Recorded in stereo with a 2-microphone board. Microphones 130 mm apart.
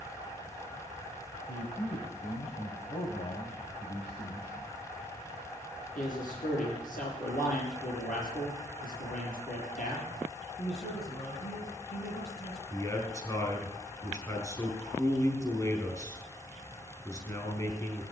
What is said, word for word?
Previously on the program, producing is a sturdy, self-reliant little rascal, is the rain-fed cat. Whose service the ebb tide, which had so cruelly delayed us, was now making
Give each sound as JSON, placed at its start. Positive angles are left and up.
{"t": 1.5, "sound": "a man speaking", "side_deg": 45, "distance_m": 2.0}
{"t": 6.0, "sound": "a man speaking", "side_deg": 75, "distance_m": 6.5}
{"t": 10.6, "sound": "a man speaking", "side_deg": 45, "distance_m": 3.0}
{"t": 12.7, "sound": "a man speaking", "side_deg": 20, "distance_m": 4.0}